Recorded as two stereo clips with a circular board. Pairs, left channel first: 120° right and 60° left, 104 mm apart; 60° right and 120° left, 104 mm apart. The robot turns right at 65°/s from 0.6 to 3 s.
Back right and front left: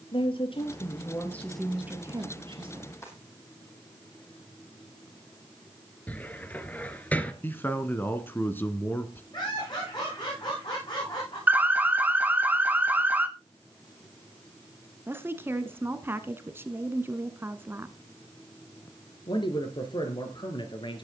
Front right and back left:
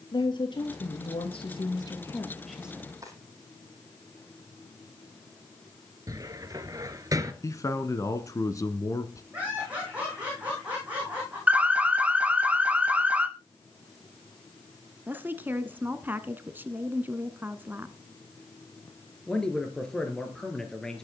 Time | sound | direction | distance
0.1 | a woman speaking | 95° right | 3 m
3.0 | a drawer | 175° left | 3.5 m
6.1 | a cupboard door | 165° left | 1.3 m
7.4 | a man speaking | 70° right | 1.4 m
9.3 | laughter | 165° right | 8.5 m
11.5 | an alarm | 75° left | 1.3 m
15.1 | a woman speaking | 80° left | 1.1 m
19.3 | a man speaking | 145° right | 2.5 m